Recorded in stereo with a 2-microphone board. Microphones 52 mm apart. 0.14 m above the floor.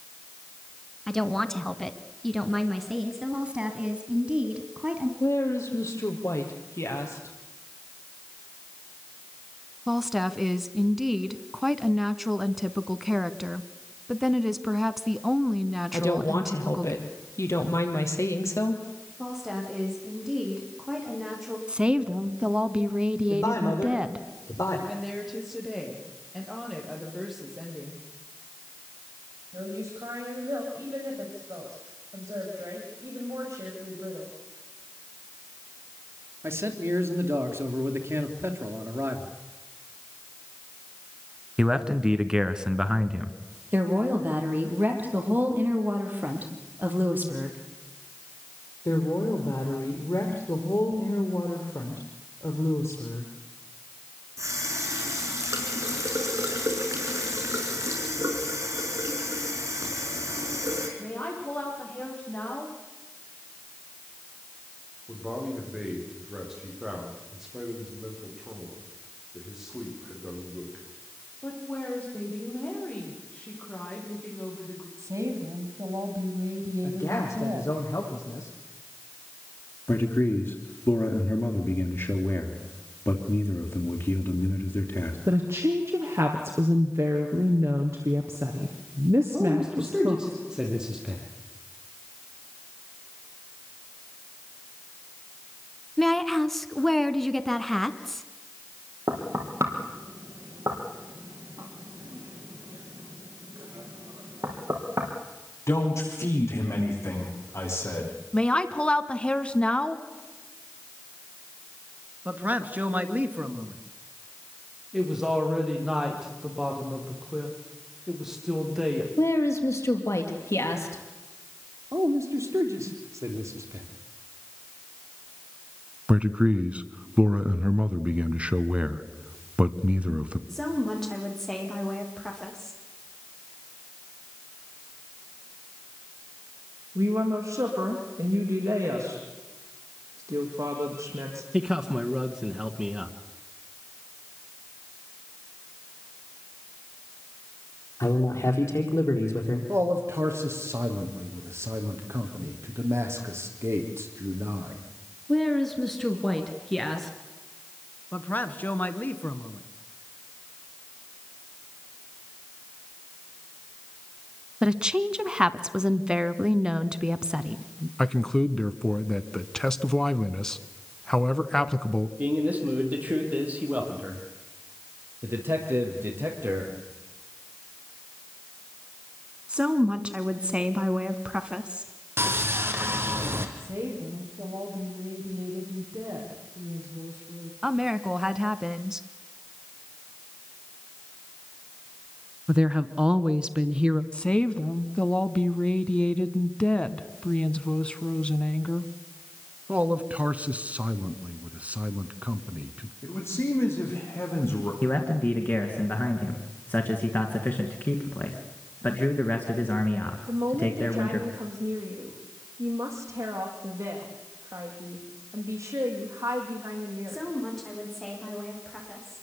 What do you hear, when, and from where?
1.1 s a woman speaking: 5° left (ahead or behind), 1.8 m; by 3.5 s 5° right (ahead or behind), 2.5 m
3.3 s a woman speaking: 25° right (ahead or behind), 2 m
5.2 s a woman speaking: 65° left (ahead or behind), 4.5 m
9.9 s a woman speaking: 5° right (ahead or behind), 1.1 m
15.9 s a woman speaking: 65° left (ahead or behind), 3.5 m
19.2 s a woman speaking: 5° right (ahead or behind), 7.5 m
21.7 s a woman speaking: 20° right (ahead or behind), 1.2 m
23.3 s a man speaking: 75° left (ahead or behind), 8 m
24.9 s a woman speaking: 5° right (ahead or behind), 6 m
29.5 s a woman speaking: 80° right, 7 m
36.4 s a man speaking: 55° right (ahead or behind), 3 m
41.6 s a man speaking: 15° right (ahead or behind), 1.6 m
43.7 s a woman speaking: 35° right (ahead or behind), 5 m
48.9 s a woman speaking: 60° left (ahead or behind), 4 m
54.4 s a running tap: 75° right (ahead or behind), 5.5 m
61.0 s a woman speaking: 35° left (ahead or behind), 9 m
65.1 s a man speaking: 5° right (ahead or behind), 9 m
71.4 s a woman speaking: 30° left (ahead or behind), 9.5 m
75.0 s a woman speaking: 75° right (ahead or behind), 5.5 m
76.8 s a man speaking: 70° left (ahead or behind), 7.5 m
79.9 s a man speaking: 50° left (ahead or behind), 3 m
85.3 s a woman speaking: 60° right (ahead or behind), 2.5 m
89.3 s a man speaking: 10° right (ahead or behind), 4 m
96.0 s a woman speaking: 5° left (ahead or behind), 1.3 m
99.1 s knocking: 70° right (ahead or behind), 4 m
105.7 s a man speaking: 65° left (ahead or behind), 9.5 m
108.3 s a woman speaking: 20° left (ahead or behind), 1.3 m
112.2 s a man speaking: 35° right (ahead or behind), 1.9 m
114.9 s a man speaking: 5° right (ahead or behind), 6 m
119.2 s a woman speaking: 65° left (ahead or behind), 3.5 m
121.9 s a man speaking: 70° right (ahead or behind), 4.5 m
126.1 s a man speaking: 25° right (ahead or behind), 1.2 m
130.5 s a woman speaking: 5° left (ahead or behind), 5.5 m
136.9 s a woman speaking: 75° right (ahead or behind), 5.5 m
141.5 s a man speaking: 15° right (ahead or behind), 1.5 m
148.0 s a man speaking: 65° left (ahead or behind), 4.5 m
149.7 s a man speaking: 60° right (ahead or behind), 5 m
155.3 s a woman speaking: 5° left (ahead or behind), 2.5 m
158.1 s a man speaking: 35° left (ahead or behind), 1.7 m
164.6 s a woman speaking: 15° right (ahead or behind), 1.1 m
168.0 s a man speaking: 10° left (ahead or behind), 1.0 m
172.2 s a man speaking: 30° right (ahead or behind), 6 m
175.2 s a man speaking: 50° right (ahead or behind), 5 m
179.5 s a woman speaking: 20° right (ahead or behind), 1.2 m
182.2 s sawing: 50° right (ahead or behind), 2.5 m
183.6 s a woman speaking: 60° right (ahead or behind), 7.5 m
187.6 s a woman speaking: 10° right (ahead or behind), 1.1 m
192.5 s a woman speaking: 20° right (ahead or behind), 1.3 m
194.1 s a woman speaking: 20° left (ahead or behind), 1.1 m
199.7 s a man speaking: 30° right (ahead or behind), 1.4 m
203.0 s a man speaking: 55° left (ahead or behind), 6.5 m
204.8 s a man speaking: 35° left (ahead or behind), 2 m
210.3 s a woman speaking: 75° right (ahead or behind), 7 m
217.1 s a woman speaking: 5° left (ahead or behind), 8 m